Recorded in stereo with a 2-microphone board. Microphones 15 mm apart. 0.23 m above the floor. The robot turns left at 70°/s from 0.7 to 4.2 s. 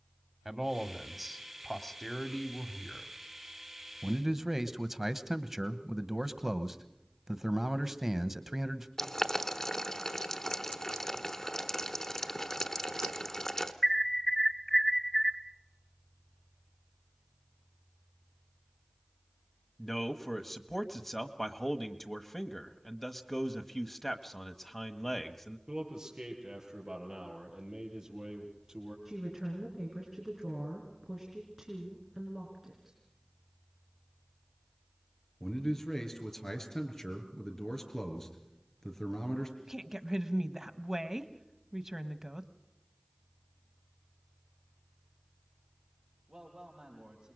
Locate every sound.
0.5 s a man speaking: 20° right (ahead or behind), 1.5 m; by 3.1 s 20° left (ahead or behind), 1.5 m
4.0 s a man speaking: 20° right (ahead or behind), 0.9 m; by 8.9 s 25° right (ahead or behind), 0.9 m
9.0 s boiling: 30° left (ahead or behind), 1.1 m
13.8 s an alarm: 20° left (ahead or behind), 1.8 m
19.8 s a man speaking: 10° left (ahead or behind), 1.1 m
25.7 s a man speaking: 45° right (ahead or behind), 5 m
29.1 s a woman speaking: 20° right (ahead or behind), 3.5 m
35.4 s a man speaking: 25° left (ahead or behind), 3.5 m
39.6 s a woman speaking: 30° right (ahead or behind), 1.2 m
46.3 s a woman speaking: 55° right (ahead or behind), 7 m